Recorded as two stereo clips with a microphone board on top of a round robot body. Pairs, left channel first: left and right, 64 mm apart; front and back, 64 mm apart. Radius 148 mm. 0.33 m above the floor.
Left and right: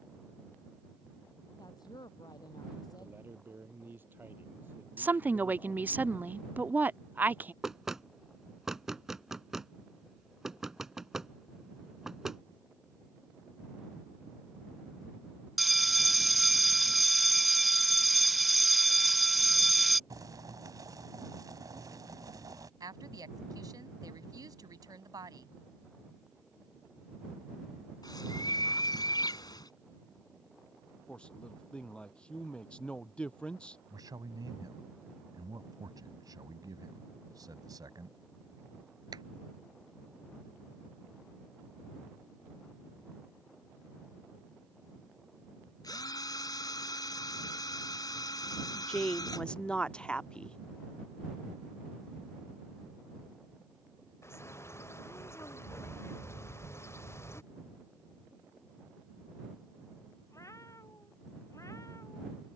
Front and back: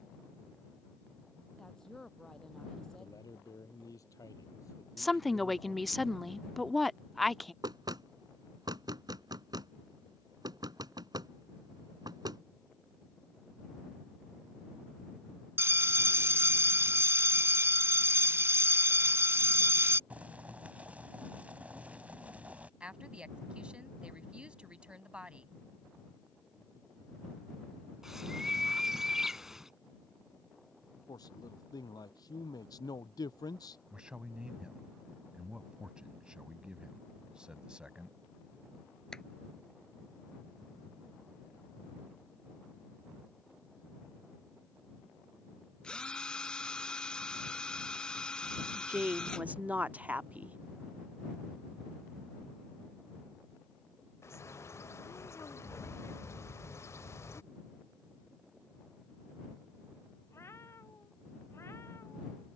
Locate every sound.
1.6 s a woman speaking: 80° left
3.0 s a man speaking: 30° right
5.0 s a woman speaking: 90° right
7.6 s knocking: 175° right
15.6 s a bell: straight behind
20.1 s boiling: 110° right
22.8 s a woman speaking: 105° right
28.0 s a bird: 95° left
31.1 s a man speaking: 15° left
33.9 s a man speaking: 105° right
39.1 s a clap: 80° right
45.8 s a drill: 75° left
48.7 s a woman speaking: 145° left
54.2 s a bird: 45° left
60.3 s a cat meowing: 50° left